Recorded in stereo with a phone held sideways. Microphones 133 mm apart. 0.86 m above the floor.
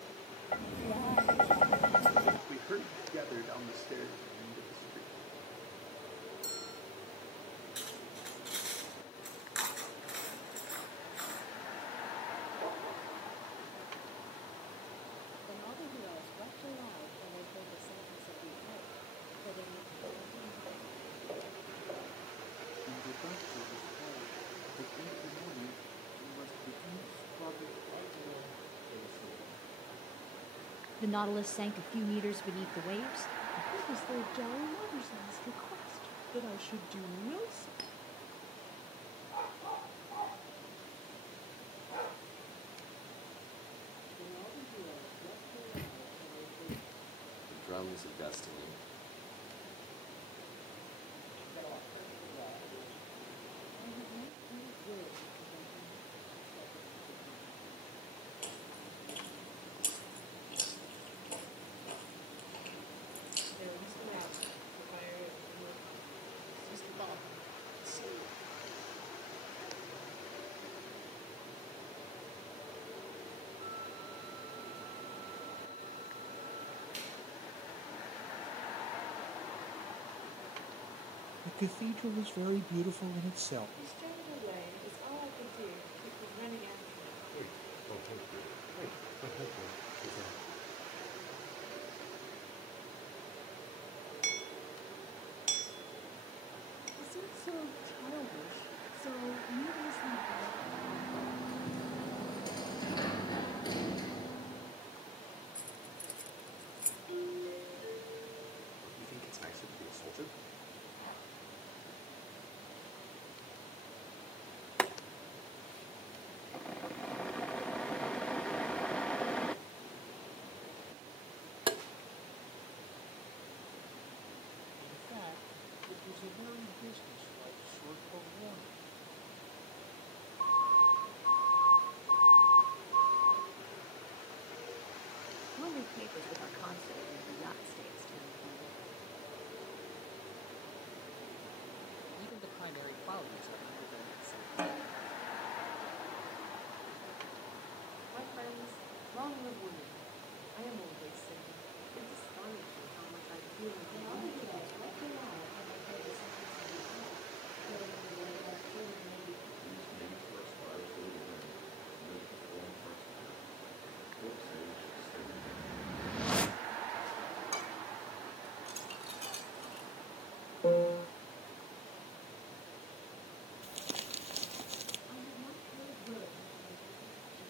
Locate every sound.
0.5 s tapping: 60° left (ahead or behind), 0.6 m
2.5 s a man speaking: 25° right (ahead or behind), 1.9 m
6.4 s a bell: 30° right (ahead or behind), 3.5 m
7.8 s cutlery clinking: 5° right (ahead or behind), 9 m
12.6 s tapping: 80° right, 4 m
15.5 s a woman speaking: 35° left (ahead or behind), 1.6 m
19.9 s footsteps: 20° right (ahead or behind), 7 m; by 22.4 s 15° right (ahead or behind), 8 m
22.9 s a man speaking: 35° left (ahead or behind), 2 m
27.9 s a man speaking: 75° right (ahead or behind), 3.5 m
31.0 s a woman speaking: 5° left (ahead or behind), 0.8 m
33.7 s a woman speaking: 5° right (ahead or behind), 1.3 m
37.8 s a clink: 80° right, 1.9 m
39.3 s a dog barking: 30° left (ahead or behind), 5.5 m
44.2 s a woman speaking: 40° left (ahead or behind), 2.5 m
45.7 s a thud: 80° left, 0.6 m
47.5 s a man speaking: 35° left (ahead or behind), 2 m
51.3 s a man speaking: 50° left (ahead or behind), 6.5 m
53.8 s a woman speaking: 40° left (ahead or behind), 2 m
58.4 s chewing: 80° left, 4 m
63.6 s a woman speaking: 70° right (ahead or behind), 3 m
66.7 s a man speaking: 60° right (ahead or behind), 1.6 m
73.6 s a flute: 40° right (ahead or behind), 4 m
77.0 s a finger snap: 60° right (ahead or behind), 2.5 m
81.5 s a man speaking: 50° right (ahead or behind), 0.8 m
83.8 s a woman speaking: 60° right (ahead or behind), 3.5 m
87.3 s a man speaking: 65° left (ahead or behind), 3 m
88.8 s a man speaking: 20° right (ahead or behind), 3 m
94.2 s hammering: 70° right (ahead or behind), 2 m
97.0 s a woman speaking: 20° left (ahead or behind), 2 m
100.6 s a sliding door: 30° left (ahead or behind), 2.5 m
105.5 s keys jangling: 70° left (ahead or behind), 0.6 m
107.1 s a doorbell: 70° right (ahead or behind), 2.5 m
108.8 s a man speaking: 20° right (ahead or behind), 3 m
111.0 s a whoosh: 75° left (ahead or behind), 1.9 m
114.8 s boiling: 10° left (ahead or behind), 0.9 m
121.7 s tapping: 40° right (ahead or behind), 0.8 m
124.8 s a man speaking: 35° right (ahead or behind), 1.3 m
130.4 s a siren: 75° left (ahead or behind), 4 m; by 133.3 s 60° left (ahead or behind), 2 m
135.6 s a woman speaking: 10° left (ahead or behind), 1.4 m
142.2 s a man speaking: 40° left (ahead or behind), 1.1 m
144.6 s a snare drum: 15° right (ahead or behind), 2 m
148.1 s a woman speaking: 20° right (ahead or behind), 3 m
153.9 s a woman speaking: 35° right (ahead or behind), 9.5 m
159.6 s a man speaking: 10° left (ahead or behind), 10 m
165.2 s a whoosh: 10° left (ahead or behind), 0.7 m
167.5 s dishes clattering: 50° right (ahead or behind), 5.5 m
170.6 s a piano: 50° left (ahead or behind), 0.7 m
173.6 s crumpling: 50° right (ahead or behind), 0.6 m
175.1 s a woman speaking: 5° left (ahead or behind), 9 m